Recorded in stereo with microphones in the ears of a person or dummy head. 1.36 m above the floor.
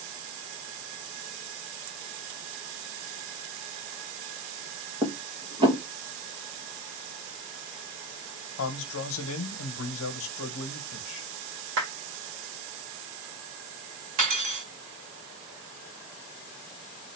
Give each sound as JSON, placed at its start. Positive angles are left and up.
{"t": 5.0, "sound": "dishes clattering", "side_deg": -25, "distance_m": 1.1}
{"t": 8.6, "sound": "a man speaking", "side_deg": 70, "distance_m": 1.1}
{"t": 11.8, "sound": "a clap", "side_deg": -55, "distance_m": 1.7}
{"t": 14.2, "sound": "cutlery clinking", "side_deg": -45, "distance_m": 1.5}